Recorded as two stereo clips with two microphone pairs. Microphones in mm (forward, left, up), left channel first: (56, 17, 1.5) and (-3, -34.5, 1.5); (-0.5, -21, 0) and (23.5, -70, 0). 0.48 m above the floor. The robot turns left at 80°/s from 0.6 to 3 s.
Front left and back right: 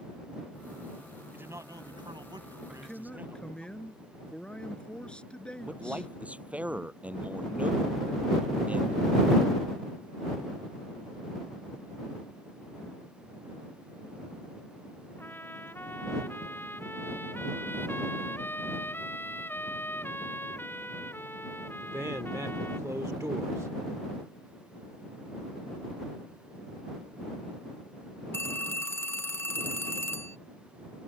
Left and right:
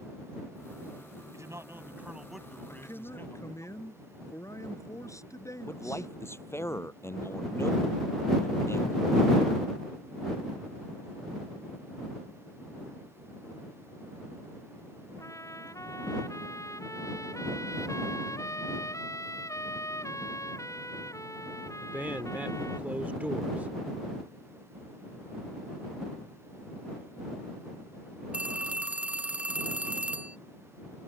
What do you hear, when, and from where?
1.3 s a man speaking: 70° right; by 3.7 s 155° left
2.7 s a man speaking: 145° left; by 6.1 s 120° left
5.7 s a man speaking: 150° left
15.2 s a trumpet: 105° left
21.8 s a man speaking: 105° right
28.3 s a phone ringing: 10° right